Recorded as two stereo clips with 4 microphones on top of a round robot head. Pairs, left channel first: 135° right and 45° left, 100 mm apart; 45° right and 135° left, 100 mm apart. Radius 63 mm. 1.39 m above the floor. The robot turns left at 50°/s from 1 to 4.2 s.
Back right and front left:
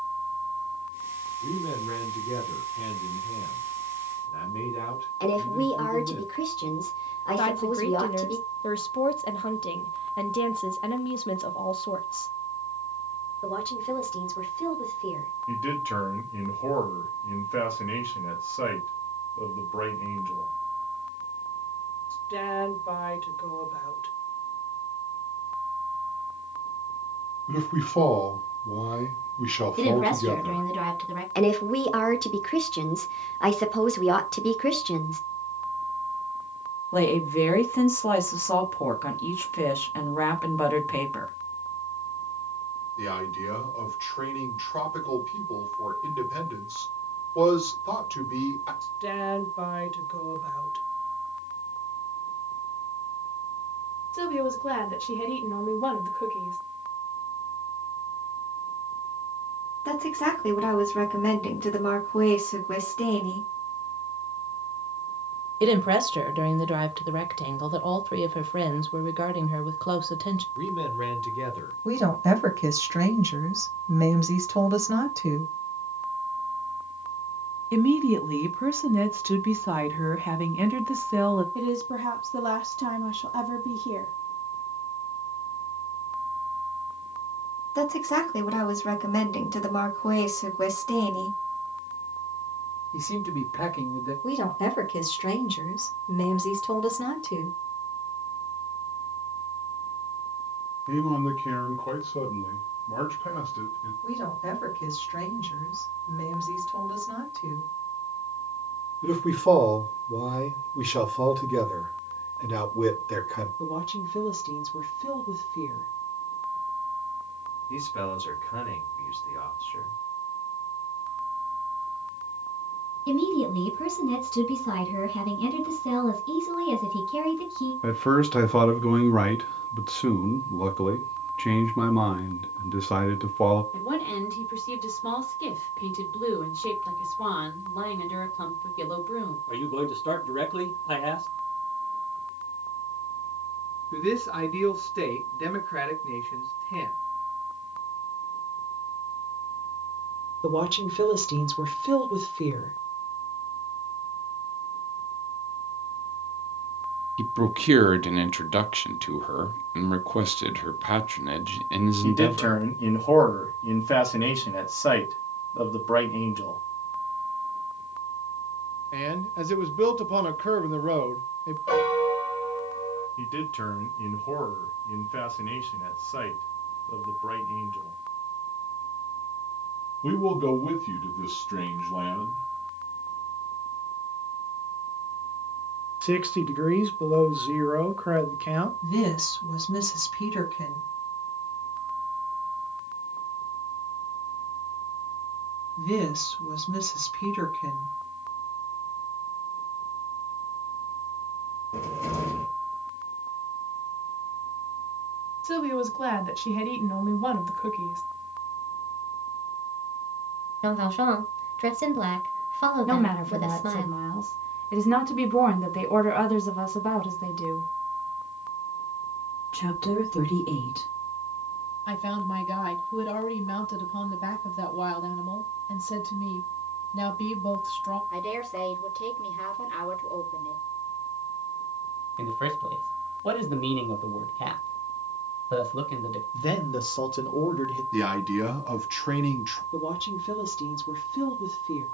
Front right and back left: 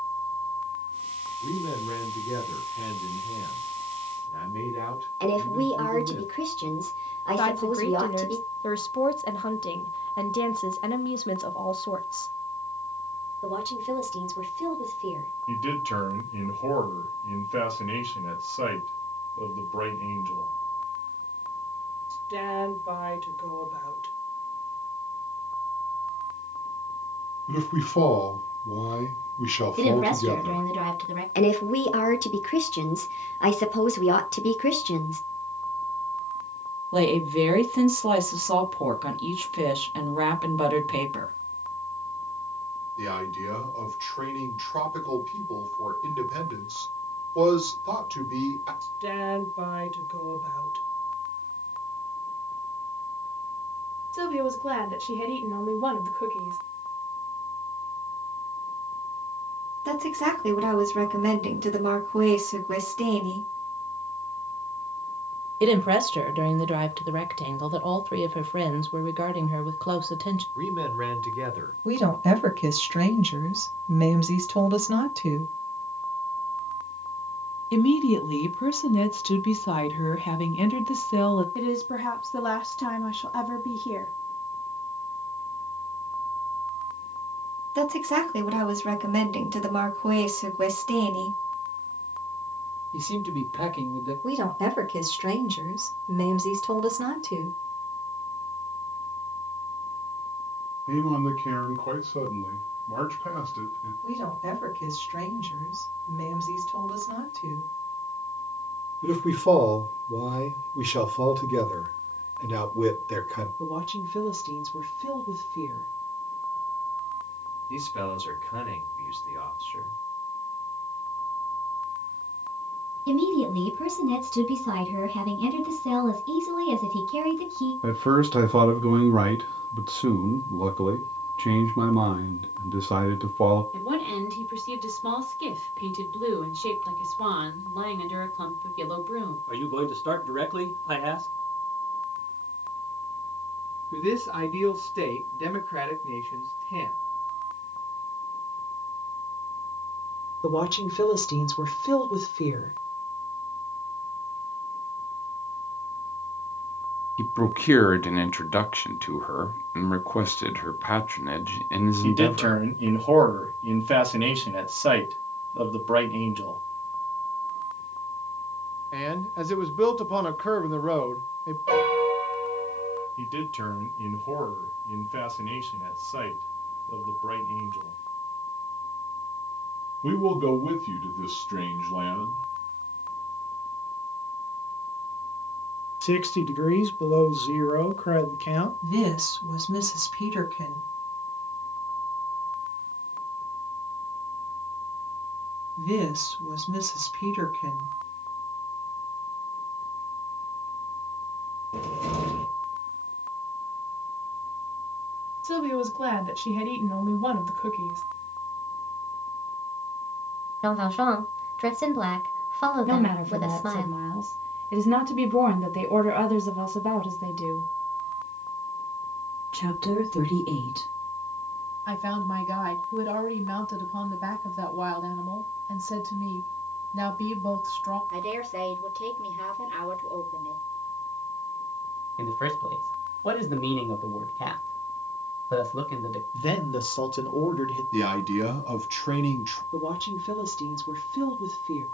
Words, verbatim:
Three men ran together, hand in hand, and I made out... And if we are to be Christians, I Besides suppose the great we ought dinners, to be... there are sports and hunting, and dances and amusements of all sorts. The watching Philistines were filled with fear. He did turn in horror, in fascination at sight of the bright angel. Stand by to go about. But if we fall, why, we shall fall together. Rest here during the drive to the rectory. And if we are to be Christians, I suppose we ought to be Christians. Lay a very thin slice of salt pork on each fish and wrap in buttered paper. The idea of training tropical people for independence was thought to be... Stand by to go about. Sylvia was glad that she had eaten only one of the cookies. That's exactly what I was recommending to the Marquess of Guestany. It impressed her during the drive to the rectangle that all three of her friends were regarding her with close attention. Three men ran together. We don't ever kiss strangers. Mamsie's told us not to. Immediately, Personette stood beside her, having entered the cell of... It is perhaps the last time I shall ever be here. That's exactly what I was recommending to the Marquess of Guestany. He seemed to be packing with the... We don't ever kiss strangers. Mamsie's told us not to. Came on the cairn quite suddenly, marched past it, and... We don't ever kiss strangers. Mamsie's told us not to. But if we fall, why, we shall fall together and outwit their country. The watching Philistines were filled with fear. These fellows are cunning, mused the officer. Immediately, Personette stood beside her, having entered the cell as easily as if he carried the key. At first I thought of going right, but soon, luckily, changed my mind and decided to follow. At one end he perceived a small skiff, painted blue and shaped like a swan, lying under a clump of yellow broom. Are you going to start directly? I asked. To this ideal state, democratic nations tend. The watching Philistines were filled with fear. He procured an introduction to her and requested her patronage in his endeavor. He did turn in horror, in fascination at sight of the bright angel. And, as it was built upon a curve in the road, a... He did turn in horror, in fascination at sight of the bright angel. We will go with you to this strange land. Sixty degrees below zero, cried the Count. This was Missus Peterkin. This was Missus Peterkin. Sylvia was glad that she had eaten only one of the cookies. Jean Valjean, dressed in black, followed them with a smile. No matter for that, said Miles. It is not to be borne that they order others of us about as they do. Chapter thirty-eight. I found my guide, who had already mounted upon the back of that wild animal, and said to me, "Now be both strong." I dare say it would take me half an hour to open it. In the first place, what is the meaning of the word cat? Let us look in the dictionary. Then the Sultan ordered him. The idea of training... Tr the watching Philistines were filled with fear.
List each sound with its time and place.
1.4 s a man speaking: 60° right, 2 m; by 6.2 s 160° left, 2 m
5.2 s a woman speaking: straight behind, 1.5 m
7.4 s a woman speaking: 95° right, 0.6 m
13.4 s a woman speaking: 145° left, 1.5 m
15.5 s a man speaking: 155° left, 1.7 m
22.1 s a woman speaking: 150° left, 1.9 m
27.5 s a man speaking: 55° right, 1.0 m
29.8 s a woman speaking: 135° left, 1.8 m
31.4 s a woman speaking: 50° right, 0.8 m
36.9 s a woman speaking: 160° left, 1.1 m
43.0 s a man speaking: 165° left, 3 m
48.8 s a woman speaking: 140° left, 1.4 m
54.1 s a woman speaking: 150° left, 1.9 m
59.9 s a woman speaking: 150° left, 1.2 m
65.6 s a woman speaking: 90° left, 0.7 m
70.5 s a man speaking: 150° right, 0.9 m
71.8 s a woman speaking: 110° left, 0.9 m
77.7 s a woman speaking: 20° right, 0.6 m
81.5 s a woman speaking: 5° left, 0.7 m
87.8 s a woman speaking: 170° left, 1.3 m
92.9 s a man speaking: 165° left, 1.3 m
94.2 s a woman speaking: 175° right, 1.4 m
100.9 s a man speaking: 175° right, 1.7 m
104.0 s a woman speaking: 155° left, 3 m
109.0 s a man speaking: 145° left, 2 m
113.6 s a woman speaking: straight behind, 2.5 m
117.7 s a man speaking: 155° left, 1.7 m
123.1 s a woman speaking: 175° right, 2 m
127.8 s a man speaking: 145° left, 0.6 m
133.7 s a woman speaking: 160° left, 2.5 m
139.5 s a man speaking: 170° right, 1.9 m
143.9 s a man speaking: 145° left, 2.5 m
150.4 s a woman speaking: 5° left, 0.9 m
157.2 s a man speaking: 25° left, 0.5 m
162.0 s a man speaking: 165° left, 1.4 m
168.9 s a man speaking: 45° left, 0.5 m
171.7 s a piano: 175° left, 1.9 m
173.2 s a man speaking: 150° left, 1.1 m
180.0 s a man speaking: 135° left, 1.5 m
186.0 s a man speaking: 30° right, 0.7 m
188.8 s a woman speaking: straight behind, 2 m
195.8 s a woman speaking: 140° left, 2.5 m
201.7 s a cupboard door: 160° left, 1.4 m
205.4 s a woman speaking: 135° left, 1.6 m
210.6 s a woman speaking: 50° left, 0.8 m
212.9 s a woman speaking: 135° left, 1.7 m
219.5 s a woman speaking: 165° left, 2.5 m
221.9 s a woman speaking: 165° right, 1.5 m
228.1 s a woman speaking: 145° left, 2.5 m
232.2 s a man speaking: 10° left, 1.1 m
236.3 s a man speaking: 85° right, 0.8 m
237.9 s a man speaking: 130° left, 1.3 m
239.7 s a woman speaking: 175° right, 2.5 m